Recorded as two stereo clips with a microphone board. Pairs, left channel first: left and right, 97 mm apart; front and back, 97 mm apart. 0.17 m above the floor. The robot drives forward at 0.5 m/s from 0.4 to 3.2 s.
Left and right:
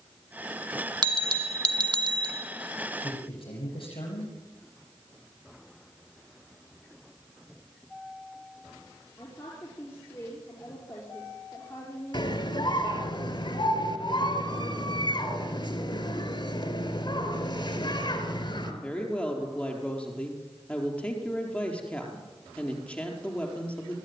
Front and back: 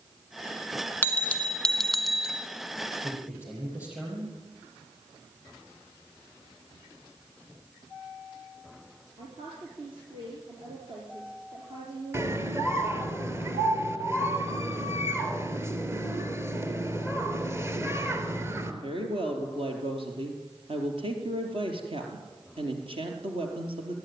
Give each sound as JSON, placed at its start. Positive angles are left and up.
{"t": 1.0, "sound": "a bell", "azimuth_deg": -65, "distance_m": 1.4}
{"t": 3.0, "sound": "a man speaking", "azimuth_deg": 110, "distance_m": 6.5}
{"t": 9.2, "sound": "a woman speaking", "azimuth_deg": 150, "distance_m": 4.5}
{"t": 12.1, "sound": "a scream", "azimuth_deg": 120, "distance_m": 3.0}
{"t": 18.8, "sound": "a woman speaking", "azimuth_deg": 165, "distance_m": 4.0}